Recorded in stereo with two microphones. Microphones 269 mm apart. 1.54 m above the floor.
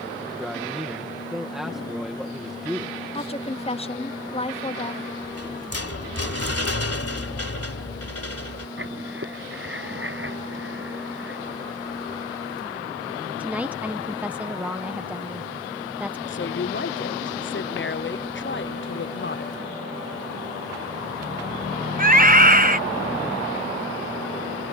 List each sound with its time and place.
0.4 s a man speaking: centre (ahead or behind)
3.1 s a woman speaking: 20° left (ahead or behind)
5.2 s a rattle: 60° left (ahead or behind)
8.8 s writing: 50° right (ahead or behind)
13.4 s a woman speaking: 5° right (ahead or behind)
16.3 s a woman speaking: 45° left (ahead or behind)
22.0 s a scream: 30° right (ahead or behind)